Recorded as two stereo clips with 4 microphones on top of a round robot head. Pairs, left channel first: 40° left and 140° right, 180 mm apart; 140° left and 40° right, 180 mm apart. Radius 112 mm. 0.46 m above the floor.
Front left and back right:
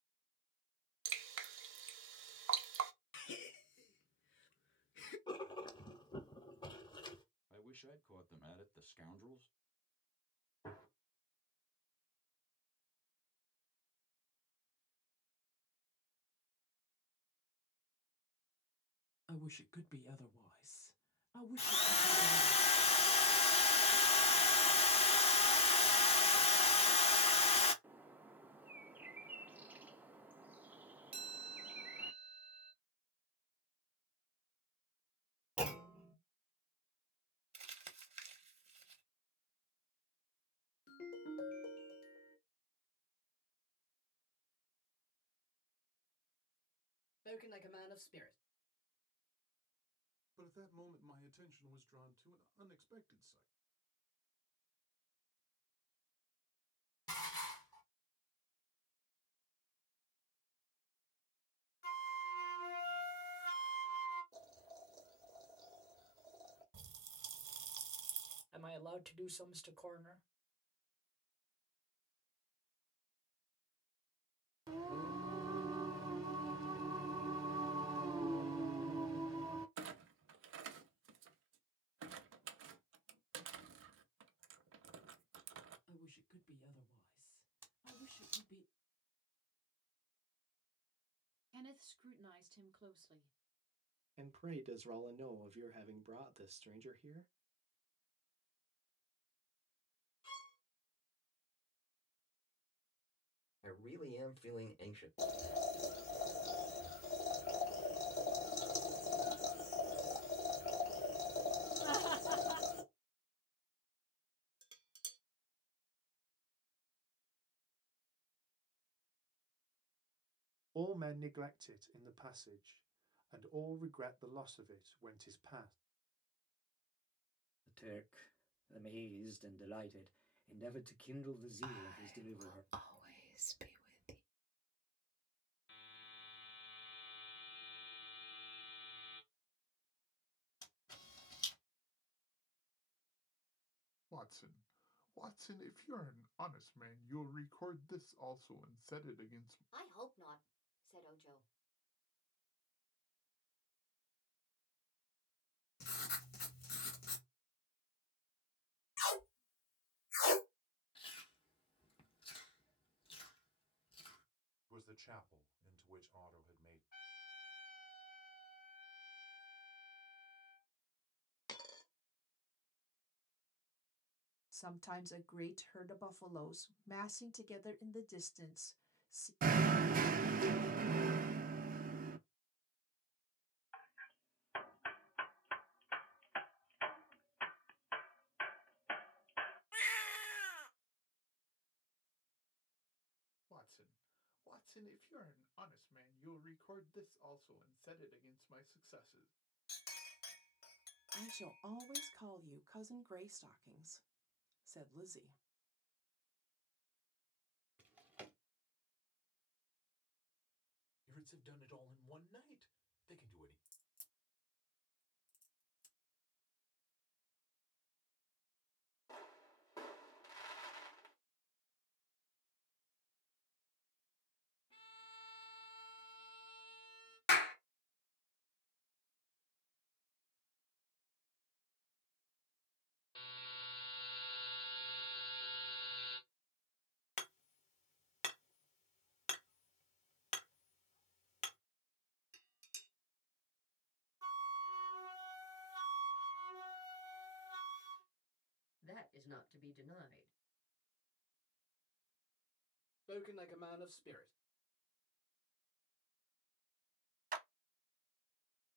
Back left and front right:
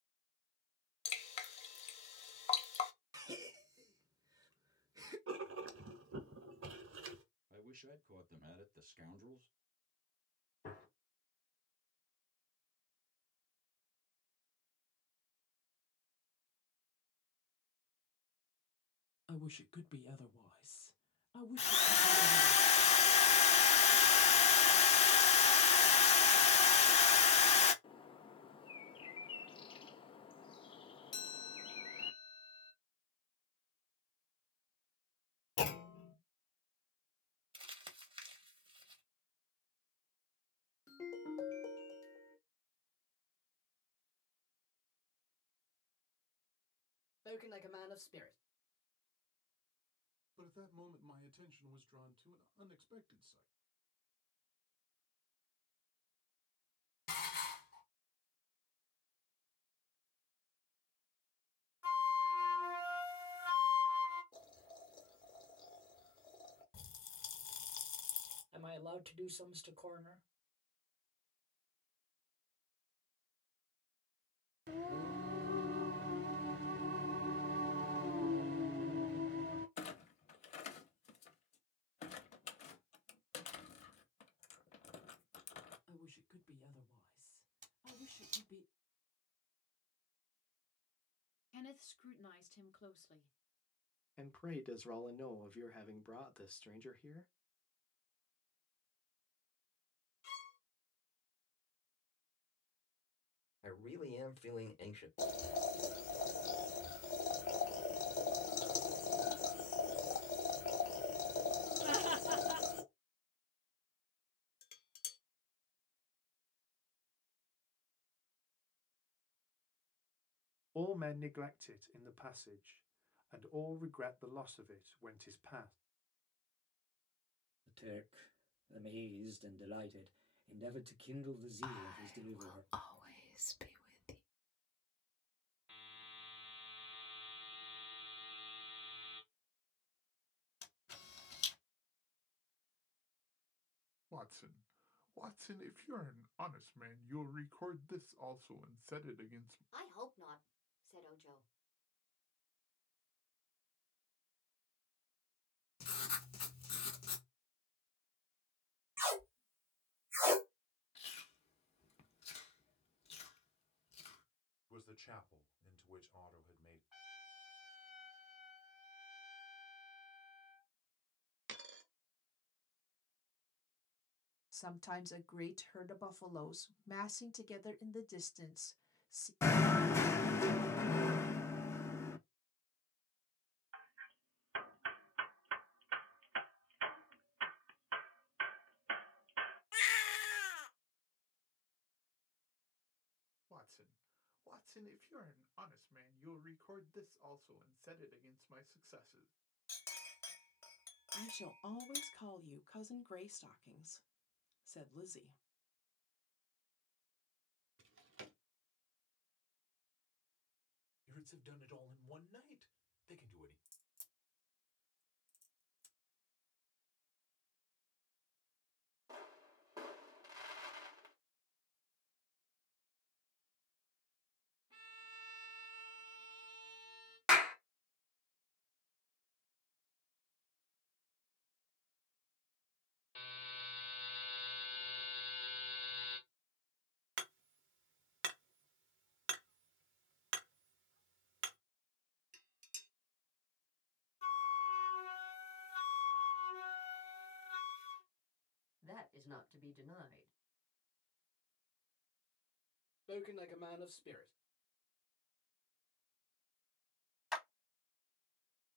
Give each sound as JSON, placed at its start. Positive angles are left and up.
{"t": 1.1, "sound": "dripping", "azimuth_deg": -160, "distance_m": 0.6}
{"t": 3.1, "sound": "a gasp", "azimuth_deg": 30, "distance_m": 0.6}
{"t": 5.3, "sound": "writing", "azimuth_deg": -30, "distance_m": 0.6}
{"t": 7.5, "sound": "a man speaking", "azimuth_deg": -40, "distance_m": 1.2}
{"t": 10.6, "sound": "a gunshot", "azimuth_deg": 105, "distance_m": 1.6}
{"t": 19.3, "sound": "a woman speaking", "azimuth_deg": 105, "distance_m": 1.0}
{"t": 21.6, "sound": "a drill", "azimuth_deg": 90, "distance_m": 0.6}
{"t": 27.8, "sound": "a bird", "azimuth_deg": 150, "distance_m": 0.6}
{"t": 31.1, "sound": "a chime", "azimuth_deg": -175, "distance_m": 1.6}
{"t": 35.6, "sound": "a clunk", "azimuth_deg": 135, "distance_m": 0.9}
{"t": 37.5, "sound": "crumpling", "azimuth_deg": -95, "distance_m": 0.9}
{"t": 40.9, "sound": "a ringtone", "azimuth_deg": 70, "distance_m": 1.2}
{"t": 47.2, "sound": "a man speaking", "azimuth_deg": 70, "distance_m": 1.4}
{"t": 50.4, "sound": "a man speaking", "azimuth_deg": -80, "distance_m": 1.5}
{"t": 57.1, "sound": "dishes clattering", "azimuth_deg": 110, "distance_m": 1.5}
{"t": 61.8, "sound": "a flute", "azimuth_deg": 40, "distance_m": 1.6}
{"t": 64.3, "sound": "boiling", "azimuth_deg": 175, "distance_m": 1.4}
{"t": 66.7, "sound": "a pop", "azimuth_deg": -175, "distance_m": 1.0}
{"t": 68.5, "sound": "a man speaking", "azimuth_deg": -50, "distance_m": 1.3}
{"t": 74.7, "sound": "singing", "azimuth_deg": -70, "distance_m": 1.0}
{"t": 79.8, "sound": "a clunk", "azimuth_deg": -165, "distance_m": 0.5}
{"t": 85.9, "sound": "a woman speaking", "azimuth_deg": 65, "distance_m": 1.7}
{"t": 87.6, "sound": "a camera shutter", "azimuth_deg": -65, "distance_m": 1.2}
{"t": 91.5, "sound": "a woman speaking", "azimuth_deg": 165, "distance_m": 0.9}
{"t": 94.2, "sound": "a man speaking", "azimuth_deg": -140, "distance_m": 0.8}
{"t": 100.2, "sound": "a violin", "azimuth_deg": 105, "distance_m": 1.3}
{"t": 103.6, "sound": "a man speaking", "azimuth_deg": 90, "distance_m": 1.4}
{"t": 105.2, "sound": "boiling", "azimuth_deg": 90, "distance_m": 1.2}
{"t": 111.8, "sound": "laughter", "azimuth_deg": -20, "distance_m": 1.2}
{"t": 114.6, "sound": "dishes clattering", "azimuth_deg": 155, "distance_m": 0.9}
{"t": 120.8, "sound": "a man speaking", "azimuth_deg": -110, "distance_m": 0.8}
{"t": 127.7, "sound": "a man speaking", "azimuth_deg": -35, "distance_m": 0.8}
{"t": 131.6, "sound": "whispering", "azimuth_deg": -145, "distance_m": 1.4}
{"t": 135.7, "sound": "a buzzer", "azimuth_deg": 45, "distance_m": 1.5}
{"t": 140.6, "sound": "a camera shutter", "azimuth_deg": 110, "distance_m": 1.3}
{"t": 144.1, "sound": "a man speaking", "azimuth_deg": 20, "distance_m": 0.7}
{"t": 149.7, "sound": "a woman speaking", "azimuth_deg": 95, "distance_m": 1.6}
{"t": 155.8, "sound": "writing", "azimuth_deg": 80, "distance_m": 1.1}
{"t": 159.0, "sound": "tape being pulled", "azimuth_deg": 40, "distance_m": 0.7}
{"t": 160.9, "sound": "chewing", "azimuth_deg": 95, "distance_m": 1.0}
{"t": 164.7, "sound": "a man speaking", "azimuth_deg": 175, "distance_m": 1.4}
{"t": 166.9, "sound": "a trumpet", "azimuth_deg": 50, "distance_m": 1.8}
{"t": 171.5, "sound": "a dropped coin", "azimuth_deg": -30, "distance_m": 0.7}
{"t": 174.5, "sound": "a woman speaking", "azimuth_deg": 95, "distance_m": 0.9}
{"t": 179.4, "sound": "knocking", "azimuth_deg": -150, "distance_m": 0.5}
{"t": 183.7, "sound": "hammering", "azimuth_deg": -45, "distance_m": 0.6}
{"t": 189.7, "sound": "a baby crying", "azimuth_deg": 120, "distance_m": 0.5}
{"t": 193.5, "sound": "a man speaking", "azimuth_deg": 20, "distance_m": 1.4}
{"t": 199.7, "sound": "a clink", "azimuth_deg": 65, "distance_m": 1.3}
{"t": 201.1, "sound": "a woman speaking", "azimuth_deg": 155, "distance_m": 0.9}
{"t": 207.8, "sound": "a drawer", "azimuth_deg": -60, "distance_m": 0.7}
{"t": 211.1, "sound": "a man speaking", "azimuth_deg": 100, "distance_m": 1.5}
{"t": 213.7, "sound": "a crack", "azimuth_deg": 30, "distance_m": 1.8}
{"t": 219.1, "sound": "a pop", "azimuth_deg": 0, "distance_m": 1.3}
{"t": 224.7, "sound": "a violin", "azimuth_deg": 5, "distance_m": 1.5}
{"t": 227.3, "sound": "a clap", "azimuth_deg": 45, "distance_m": 1.2}
{"t": 233.2, "sound": "a buzzer", "azimuth_deg": 100, "distance_m": 1.6}
{"t": 237.2, "sound": "hammering", "azimuth_deg": -15, "distance_m": 0.7}
{"t": 242.3, "sound": "dishes clattering", "azimuth_deg": -70, "distance_m": 1.0}
{"t": 244.2, "sound": "a flute", "azimuth_deg": 155, "distance_m": 1.6}
{"t": 248.8, "sound": "a woman speaking", "azimuth_deg": 35, "distance_m": 1.8}
{"t": 253.1, "sound": "a man speaking", "azimuth_deg": 95, "distance_m": 1.6}
{"t": 257.3, "sound": "a clap", "azimuth_deg": -130, "distance_m": 1.0}